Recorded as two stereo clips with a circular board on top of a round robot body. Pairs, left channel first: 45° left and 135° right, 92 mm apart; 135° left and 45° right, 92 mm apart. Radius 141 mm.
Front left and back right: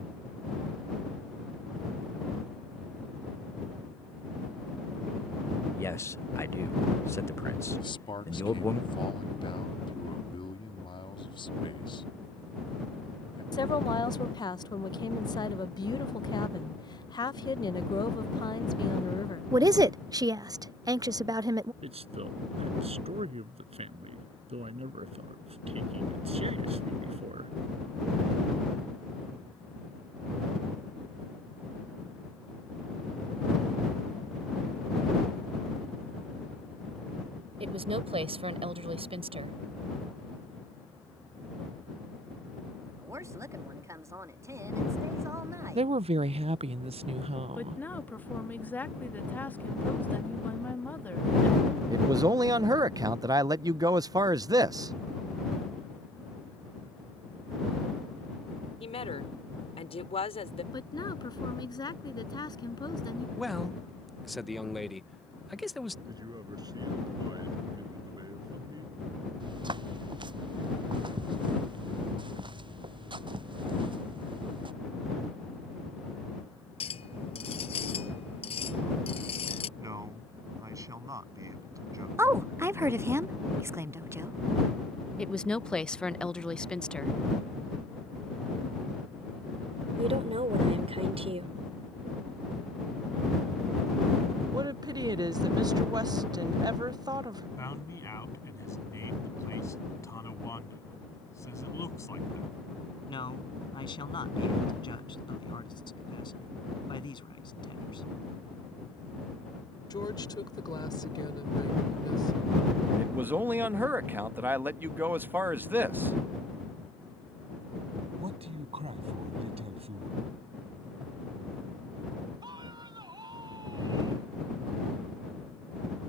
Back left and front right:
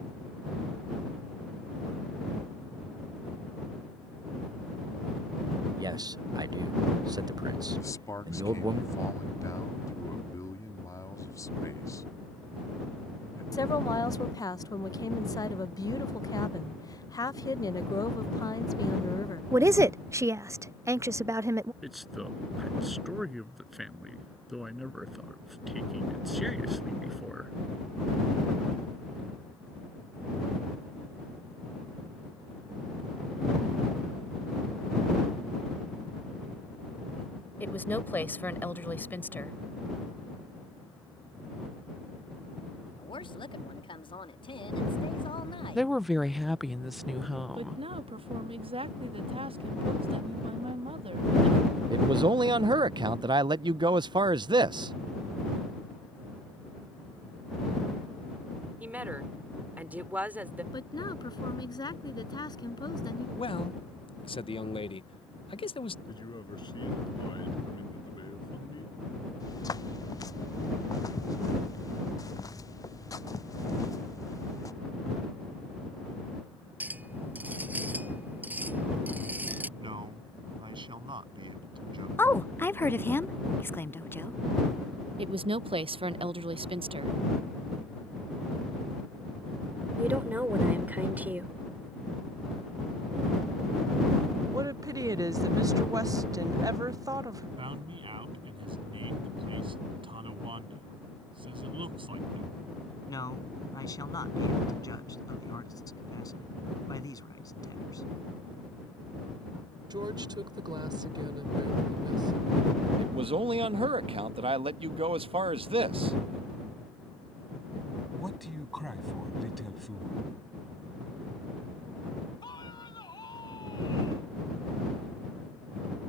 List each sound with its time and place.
5.8 s a man speaking: 10° right
7.8 s a man speaking: 80° left
13.5 s a woman speaking: 85° left
19.5 s a woman speaking: 95° right
21.8 s a man speaking: 135° right
37.6 s a woman speaking: 155° right
43.0 s a woman speaking: 165° left
45.8 s a woman speaking: 135° right
47.5 s a woman speaking: 30° right
51.9 s a man speaking: 85° right
58.8 s a woman speaking: 30° left
60.7 s a woman speaking: 90° left
63.4 s a man speaking: 135° left
66.0 s a man speaking: 175° left
69.4 s footsteps: 175° right; by 74.7 s 170° right
76.8 s a clink: 30° left
79.8 s a man speaking: 80° right
82.2 s a woman speaking: 175° right
85.2 s a woman speaking: 35° right
90.0 s a woman speaking: 120° right
94.5 s a woman speaking: 95° right
97.6 s a man speaking: 15° right
103.1 s a man speaking: 85° left
109.9 s a woman speaking: straight ahead
113.0 s a man speaking: 65° right
118.2 s a man speaking: 135° right
122.4 s a man speaking: straight behind